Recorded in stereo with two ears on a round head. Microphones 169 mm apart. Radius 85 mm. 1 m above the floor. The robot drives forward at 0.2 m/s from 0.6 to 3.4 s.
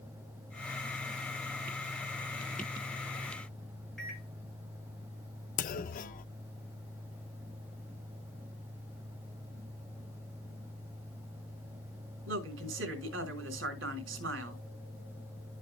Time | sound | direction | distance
4.0 | a microwave | 5° left (ahead or behind) | 3 m
5.6 | a clunk | 45° left (ahead or behind) | 0.6 m
12.3 | a man speaking | 75° right (ahead or behind) | 3 m